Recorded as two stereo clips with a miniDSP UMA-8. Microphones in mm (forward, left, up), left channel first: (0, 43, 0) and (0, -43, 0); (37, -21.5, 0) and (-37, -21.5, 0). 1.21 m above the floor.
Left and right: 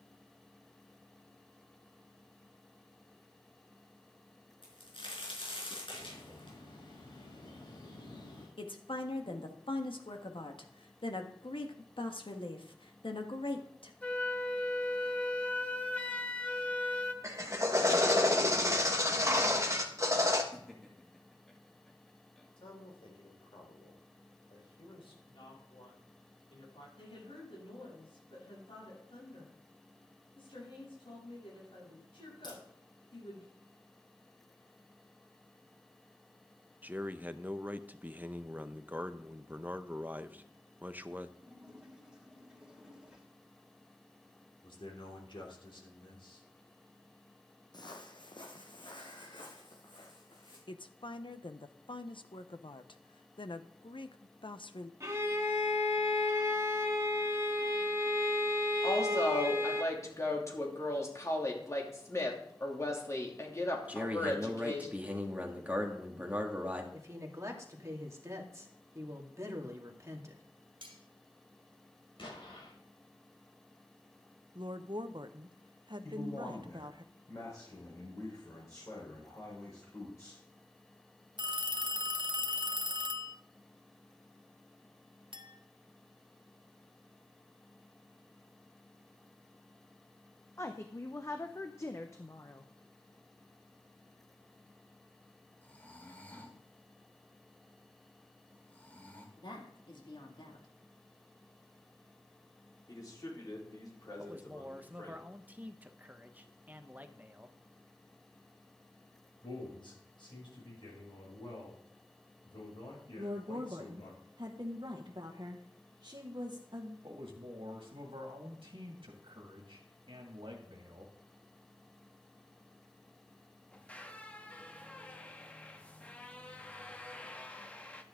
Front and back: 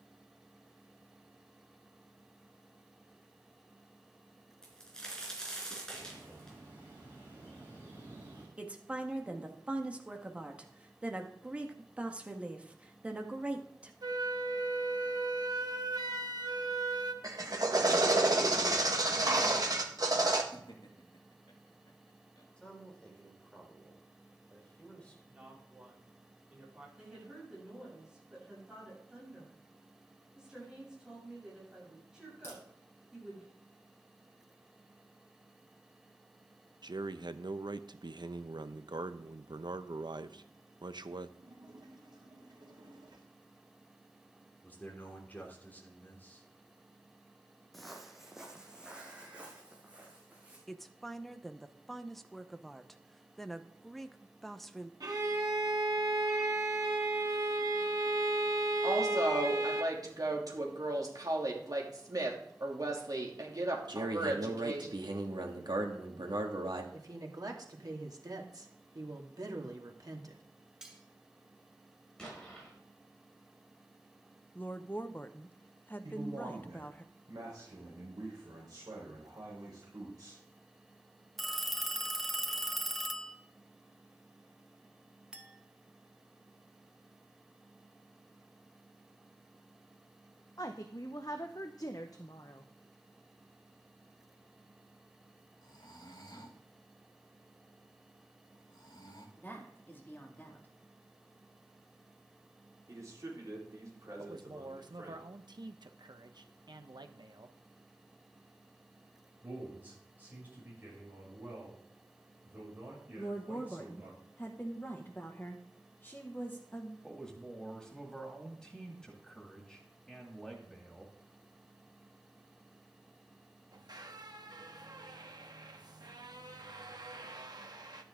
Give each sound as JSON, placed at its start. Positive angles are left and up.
{"t": 4.6, "sound": "a crack", "azimuth_deg": 80, "distance_m": 4.5}
{"t": 5.9, "sound": "a bird", "azimuth_deg": 115, "distance_m": 7.0}
{"t": 8.6, "sound": "a woman speaking", "azimuth_deg": 105, "distance_m": 1.5}
{"t": 14.0, "sound": "a flute", "azimuth_deg": 165, "distance_m": 1.2}
{"t": 17.2, "sound": "a drill", "azimuth_deg": -145, "distance_m": 1.5}
{"t": 20.5, "sound": "laughter", "azimuth_deg": 5, "distance_m": 2.5}
{"t": 22.6, "sound": "a man speaking", "azimuth_deg": 75, "distance_m": 4.0}
{"t": 25.3, "sound": "a woman speaking", "azimuth_deg": 105, "distance_m": 4.0}
{"t": 27.0, "sound": "a woman speaking", "azimuth_deg": 100, "distance_m": 8.0}
{"t": 32.4, "sound": "a crack", "azimuth_deg": 60, "distance_m": 6.5}
{"t": 36.8, "sound": "a man speaking", "azimuth_deg": -160, "distance_m": 0.7}
{"t": 41.4, "sound": "a splash", "azimuth_deg": -175, "distance_m": 3.0}
{"t": 44.6, "sound": "a man speaking", "azimuth_deg": 65, "distance_m": 3.0}
{"t": 47.7, "sound": "footsteps", "azimuth_deg": 90, "distance_m": 2.0}
{"t": 50.7, "sound": "a woman speaking", "azimuth_deg": 85, "distance_m": 0.8}
{"t": 55.0, "sound": "a violin", "azimuth_deg": -150, "distance_m": 2.0}
{"t": 58.8, "sound": "a woman speaking", "azimuth_deg": 145, "distance_m": 3.0}
{"t": 63.9, "sound": "a man speaking", "azimuth_deg": -165, "distance_m": 2.0}
{"t": 66.9, "sound": "a woman speaking", "azimuth_deg": -145, "distance_m": 2.0}
{"t": 70.8, "sound": "cutlery clinking", "azimuth_deg": -100, "distance_m": 2.0}
{"t": 72.2, "sound": "an explosion", "azimuth_deg": 80, "distance_m": 6.0}
{"t": 74.5, "sound": "a woman speaking", "azimuth_deg": -65, "distance_m": 0.9}
{"t": 76.0, "sound": "a man speaking", "azimuth_deg": 140, "distance_m": 4.0}
{"t": 81.4, "sound": "a phone ringing", "azimuth_deg": -90, "distance_m": 0.9}
{"t": 85.3, "sound": "a clink", "azimuth_deg": -105, "distance_m": 1.0}
{"t": 90.6, "sound": "a woman speaking", "azimuth_deg": 35, "distance_m": 0.8}
{"t": 95.6, "sound": "snoring", "azimuth_deg": 20, "distance_m": 2.0}
{"t": 99.4, "sound": "a woman speaking", "azimuth_deg": 60, "distance_m": 2.5}
{"t": 102.9, "sound": "a man speaking", "azimuth_deg": 135, "distance_m": 4.0}
{"t": 104.2, "sound": "a man speaking", "azimuth_deg": -160, "distance_m": 1.0}
{"t": 109.4, "sound": "a man speaking", "azimuth_deg": 115, "distance_m": 6.5}
{"t": 113.2, "sound": "a woman speaking", "azimuth_deg": -60, "distance_m": 1.2}
{"t": 117.0, "sound": "a man speaking", "azimuth_deg": -85, "distance_m": 1.9}
{"t": 123.7, "sound": "a squeak", "azimuth_deg": 165, "distance_m": 1.0}